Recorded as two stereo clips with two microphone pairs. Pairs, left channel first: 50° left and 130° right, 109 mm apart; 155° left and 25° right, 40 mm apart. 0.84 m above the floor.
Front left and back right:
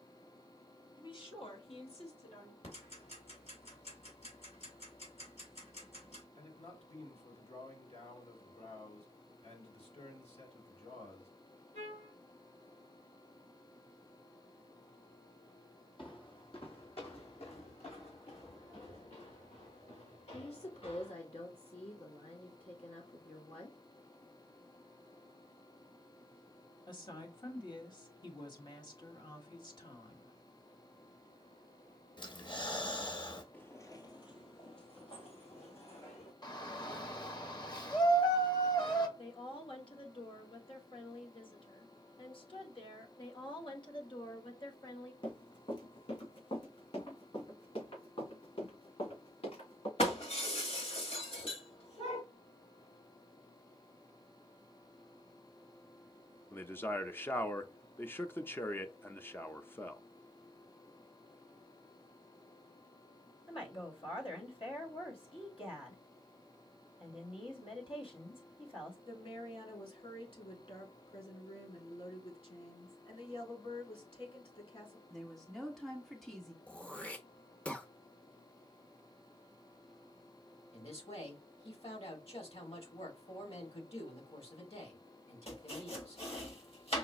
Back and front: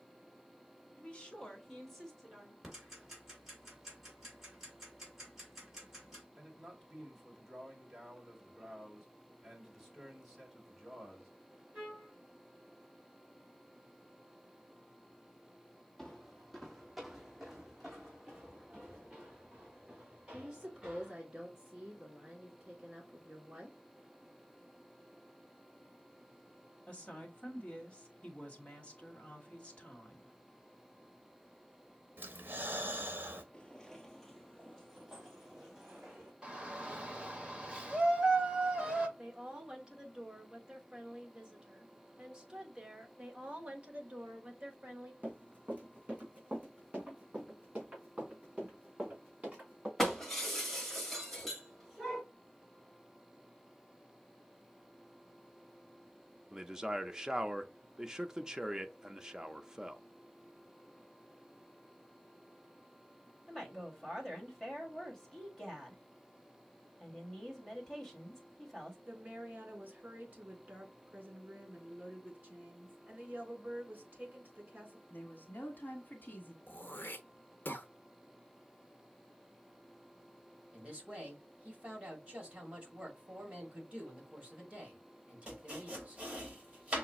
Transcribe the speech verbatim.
To be sure, he insisted on... Had it not been for the drawing down of the brows and the stern set of the jaws, do you suppose I don't see the line you've taken up with your wife? Aside from this, he was master of his time. They all went to the door with their friendly visitor, and stood there. They all went to the door with their friendly... When they desired a shower, they shook the chariot, and the shower fell. I might go farther and fare worse, egad. And in these meditations, he fell. The Mariana was hurried to a dark prison room and loaded with chains, and the yellow bird was taken to the castle. There was no time for teasing. In this way, he found out just how much work four men could do in the course of a day, and take their meals.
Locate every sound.
1.0 s a woman speaking: 95° left, 1.5 m; by 2.5 s 60° left, 2 m
2.6 s ticking: 55° left, 3.5 m
6.4 s a man speaking: 55° left, 3 m
11.7 s a trumpet: 45° left, 3.5 m
16.0 s footsteps: 75° left, 1.5 m; by 21.1 s 40° left, 4 m
20.3 s a woman speaking: 45° left, 1.2 m
26.9 s a woman speaking: 95° left, 1.6 m
32.2 s breathing: 5° left, 0.8 m
33.5 s footsteps: 110° left, 0.9 m; by 36.3 s 50° left, 2.5 m
36.4 s a shout: 25° left, 1.3 m
39.2 s a woman speaking: 40° left, 1.2 m
43.2 s a woman speaking: 25° left, 1.1 m
45.2 s running footsteps: 20° left, 2.5 m; by 49.9 s 30° left, 5 m
50.0 s breaking glass: 70° left, 1.6 m
56.5 s a man speaking: 15° left, 0.5 m
63.5 s a woman speaking: 75° left, 2 m
69.1 s a woman speaking: 20° left, 2.5 m
75.1 s a woman speaking: 140° left, 1.4 m
76.7 s throat clearing: 130° left, 0.8 m
80.7 s a man speaking: 35° left, 2 m
85.5 s chopping: 35° left, 2 m